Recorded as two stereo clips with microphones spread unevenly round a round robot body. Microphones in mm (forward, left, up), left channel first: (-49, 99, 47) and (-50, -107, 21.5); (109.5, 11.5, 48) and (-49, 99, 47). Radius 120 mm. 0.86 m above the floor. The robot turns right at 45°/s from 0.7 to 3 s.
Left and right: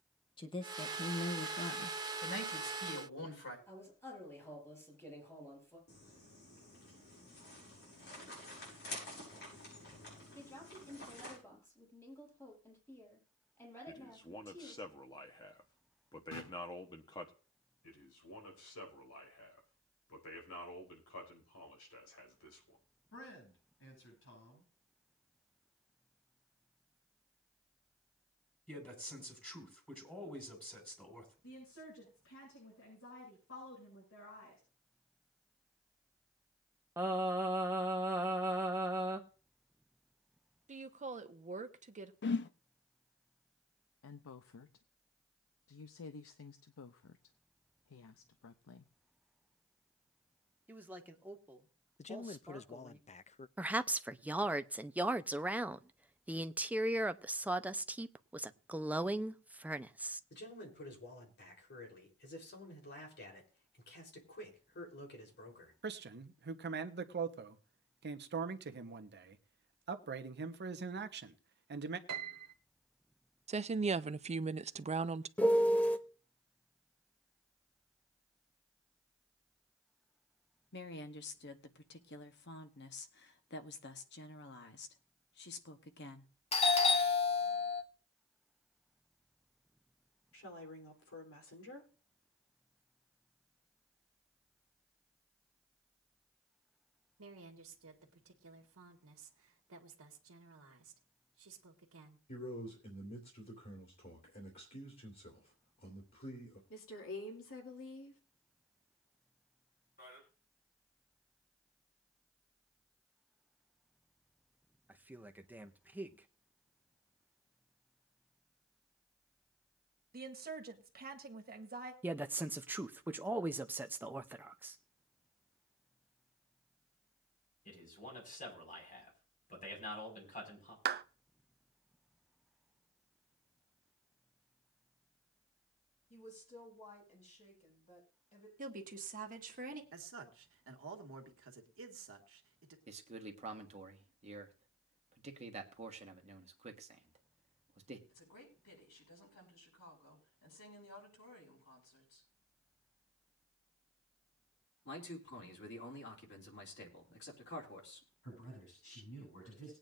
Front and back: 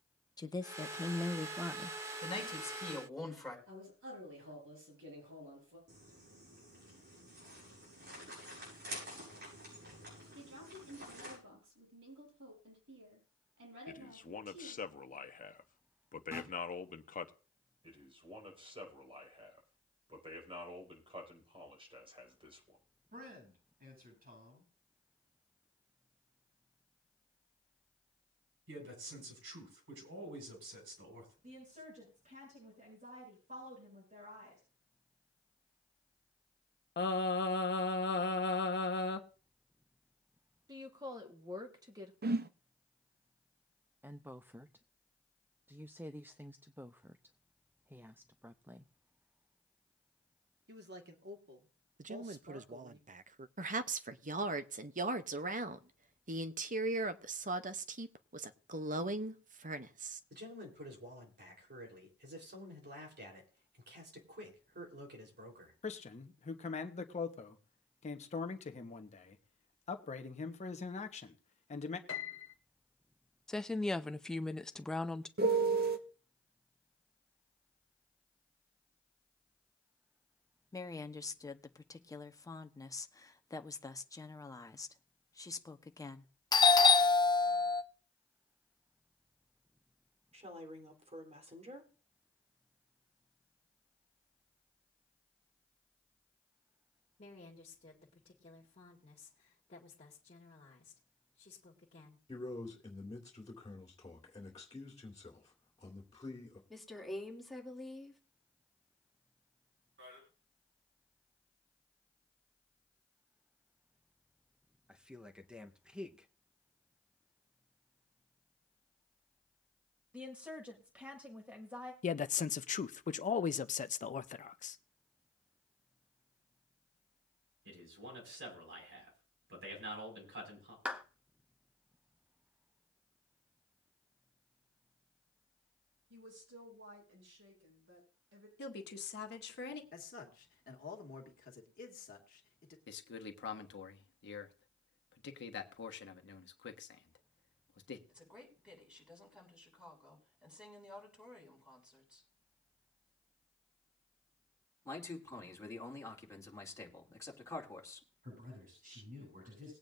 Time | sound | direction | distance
0.4 | a woman speaking | 25° left | 0.9 m
2.2 | a man speaking | 25° left | 6.5 m
3.7 | a man speaking | 165° left | 9 m
5.9 | crumpling | 125° left | 8.5 m
10.3 | a woman speaking | 170° left | 9.5 m
13.9 | a man speaking | 15° left | 1.0 m
16.3 | a running tap | 75° left | 3 m
17.8 | a man speaking | 90° left | 5 m
23.1 | a man speaking | 115° left | 10 m
28.7 | a man speaking | 175° left | 5 m
31.4 | a woman speaking | 110° left | 8 m
37.0 | singing | 15° right | 1.1 m
40.7 | a woman speaking | 140° right | 1.2 m
42.2 | a whoosh | 125° left | 0.7 m
44.0 | a woman speaking | 70° left | 0.6 m
50.7 | a man speaking | 170° right | 1.7 m
52.0 | a man speaking | 140° left | 0.5 m
53.6 | a woman speaking | 170° right | 0.7 m
60.3 | a man speaking | 125° left | 4 m
65.8 | a man speaking | 80° right | 1.0 m
72.1 | a piano | 70° right | 1.0 m
73.5 | a woman speaking | 115° right | 0.6 m
75.4 | a piano | 160° left | 0.7 m
80.7 | a woman speaking | 45° left | 1.1 m
86.5 | a doorbell | 30° left | 1.0 m
90.3 | a woman speaking | 100° left | 3.5 m
97.2 | a woman speaking | 85° right | 1.8 m
102.3 | a man speaking | 40° left | 3 m
106.7 | a woman speaking | 60° left | 2.5 m
110.0 | a man speaking | 135° left | 9.5 m
114.9 | a man speaking | 135° right | 0.9 m
120.1 | a woman speaking | 125° right | 1.8 m
122.0 | a man speaking | 25° right | 0.6 m
127.7 | a man speaking | 140° left | 5.5 m
130.8 | a clap | 125° right | 0.6 m
136.1 | a woman speaking | 145° left | 8 m
138.6 | a woman speaking | 45° right | 1.6 m
139.9 | a man speaking | 75° right | 1.9 m
142.9 | a man speaking | 35° right | 1.3 m
148.1 | a woman speaking | 65° left | 6.5 m
154.8 | a man speaking | 45° left | 2.5 m
158.2 | a man speaking | 110° left | 9.5 m